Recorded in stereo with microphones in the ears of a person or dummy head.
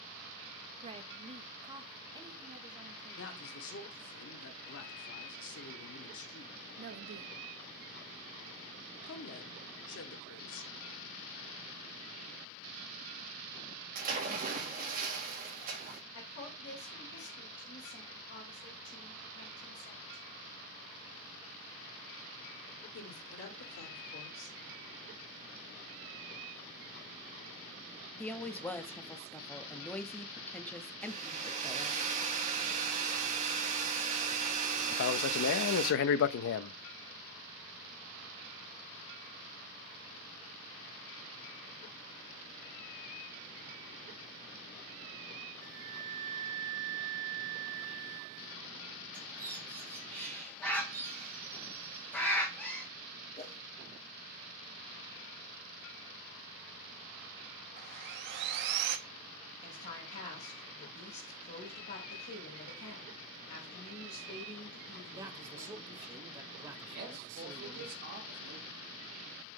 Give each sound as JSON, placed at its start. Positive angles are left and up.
{"t": 0.8, "sound": "a woman speaking", "side_deg": -35, "distance_m": 0.8}
{"t": 3.2, "sound": "a man speaking", "side_deg": 65, "distance_m": 1.1}
{"t": 6.7, "sound": "a woman speaking", "side_deg": -50, "distance_m": 0.8}
{"t": 9.0, "sound": "a woman speaking", "side_deg": 65, "distance_m": 1.2}
{"t": 13.9, "sound": "a splash", "side_deg": -45, "distance_m": 2.0}
{"t": 16.1, "sound": "a woman speaking", "side_deg": 55, "distance_m": 3.5}
{"t": 22.9, "sound": "a woman speaking", "side_deg": 80, "distance_m": 2.5}
{"t": 28.2, "sound": "a woman speaking", "side_deg": 10, "distance_m": 0.6}
{"t": 31.0, "sound": "a hair dryer", "side_deg": -40, "distance_m": 1.4}
{"t": 34.9, "sound": "a man speaking", "side_deg": 65, "distance_m": 0.5}
{"t": 45.6, "sound": "a flute", "side_deg": -60, "distance_m": 0.9}
{"t": 49.1, "sound": "a bird", "side_deg": 10, "distance_m": 1.4}
{"t": 53.4, "sound": "a whoosh", "side_deg": 35, "distance_m": 3.0}
{"t": 57.8, "sound": "sawing", "side_deg": -60, "distance_m": 0.7}
{"t": 59.6, "sound": "a woman speaking", "side_deg": 50, "distance_m": 4.0}
{"t": 65.2, "sound": "a man speaking", "side_deg": -15, "distance_m": 0.6}
{"t": 66.9, "sound": "a man speaking", "side_deg": -60, "distance_m": 2.0}